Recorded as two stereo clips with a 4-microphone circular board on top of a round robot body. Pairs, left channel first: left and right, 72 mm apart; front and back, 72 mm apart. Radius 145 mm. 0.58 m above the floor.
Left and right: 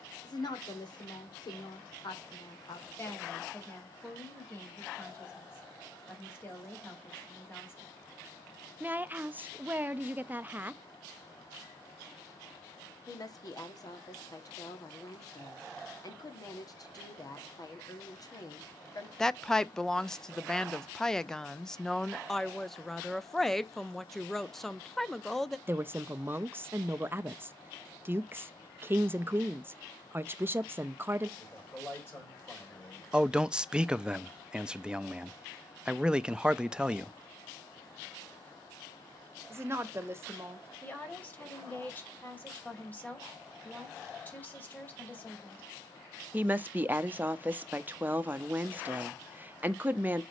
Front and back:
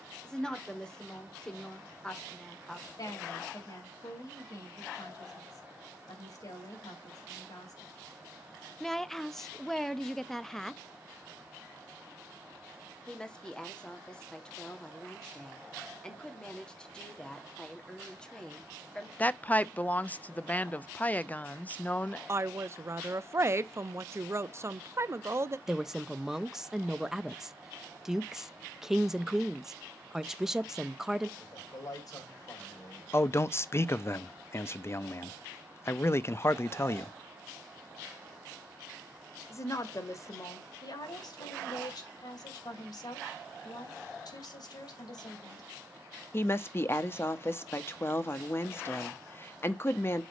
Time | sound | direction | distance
0.2 | a woman speaking | 80° left | 2.5 m
3.0 | a woman speaking | 30° left | 4.5 m
8.8 | a woman speaking | 80° right | 0.7 m
13.1 | a woman speaking | 75° left | 2 m
19.2 | a woman speaking | 20° left | 0.6 m
22.3 | a woman speaking | 175° left | 0.6 m
25.7 | a woman speaking | 100° right | 0.6 m
31.4 | a man speaking | 30° left | 5 m
33.1 | a man speaking | 20° right | 0.7 m
39.5 | a woman speaking | 40° right | 1.3 m
40.8 | a woman speaking | 25° left | 2.5 m
46.3 | a woman speaking | 35° right | 1.0 m